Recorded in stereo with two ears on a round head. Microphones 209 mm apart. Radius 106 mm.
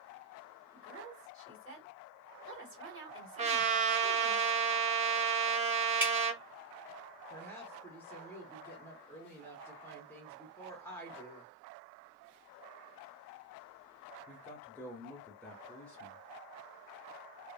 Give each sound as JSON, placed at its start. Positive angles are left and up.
{"t": 0.7, "sound": "a woman speaking", "side_deg": -5, "distance_m": 1.9}
{"t": 3.4, "sound": "a trumpet", "side_deg": -25, "distance_m": 0.5}
{"t": 6.0, "sound": "dripping", "side_deg": -10, "distance_m": 1.8}
{"t": 7.3, "sound": "a woman speaking", "side_deg": 10, "distance_m": 0.8}
{"t": 14.3, "sound": "a man speaking", "side_deg": 5, "distance_m": 0.8}